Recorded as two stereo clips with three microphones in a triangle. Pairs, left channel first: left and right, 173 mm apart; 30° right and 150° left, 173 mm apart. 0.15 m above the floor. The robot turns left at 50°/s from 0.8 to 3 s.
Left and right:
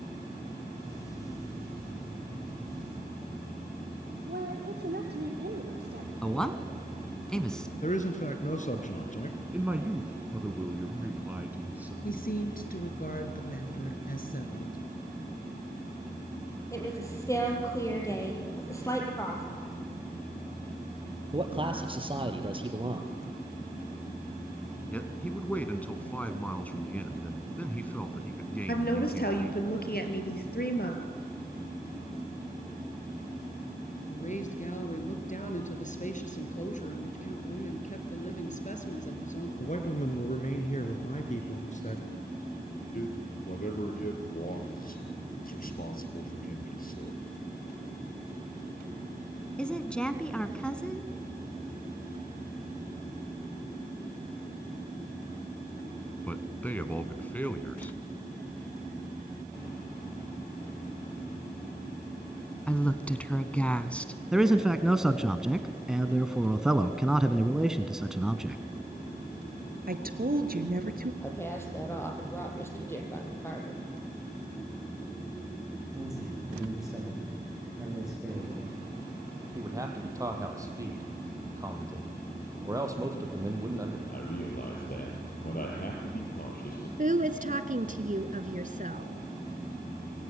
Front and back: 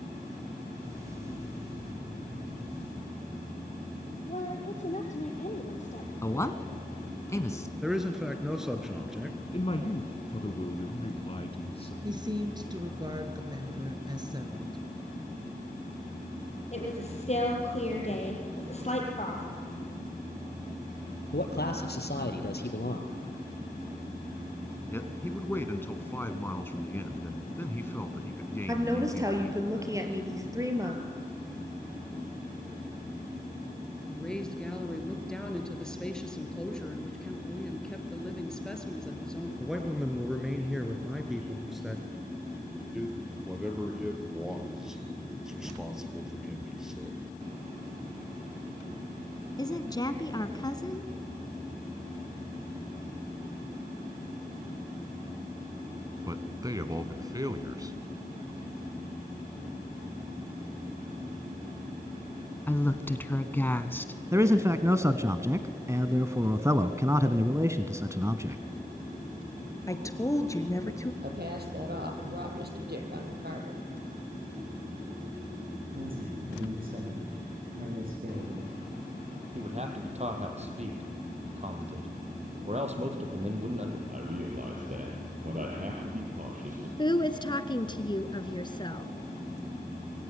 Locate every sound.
4.2 s a woman speaking: 75° right, 5 m
6.2 s a man speaking: 10° left, 1.5 m
7.8 s a man speaking: 65° left, 2.5 m
9.5 s a man speaking: 15° right, 1.6 m
12.0 s a woman speaking: 90° left, 2.5 m
16.7 s a woman speaking: 20° left, 6 m
21.3 s a man speaking: 30° right, 3 m
24.9 s a man speaking: 25° left, 1.7 m
28.7 s a woman speaking: 80° left, 4 m
34.1 s a woman speaking: 55° left, 3 m
39.6 s a man speaking: 60° left, 2 m
42.9 s a man speaking: 65° left, 3 m
49.6 s a woman speaking: 10° left, 1.5 m
56.3 s a man speaking: 150° left, 1.2 m
62.7 s a woman speaking: 25° left, 1.0 m
64.3 s a man speaking: 170° right, 1.0 m
69.9 s a woman speaking: 100° right, 2.5 m
71.2 s a woman speaking: 165° left, 5.5 m
75.9 s a man speaking: 175° right, 9.5 m
79.5 s a man speaking: 160° right, 4.5 m
84.1 s a man speaking: 115° left, 3.5 m
87.0 s a woman speaking: 85° right, 1.7 m